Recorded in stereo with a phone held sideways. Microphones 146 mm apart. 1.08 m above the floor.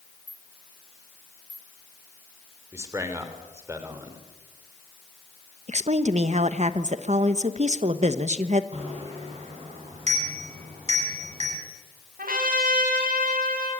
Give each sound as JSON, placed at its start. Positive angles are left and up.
{"t": 0.3, "sound": "a rattle", "side_deg": 10, "distance_m": 8.5}
{"t": 2.7, "sound": "a man speaking", "side_deg": -20, "distance_m": 3.5}
{"t": 5.7, "sound": "a woman speaking", "side_deg": -50, "distance_m": 1.1}
{"t": 8.7, "sound": "a bicycle bell", "side_deg": -45, "distance_m": 7.0}
{"t": 12.2, "sound": "a trumpet", "side_deg": -80, "distance_m": 5.5}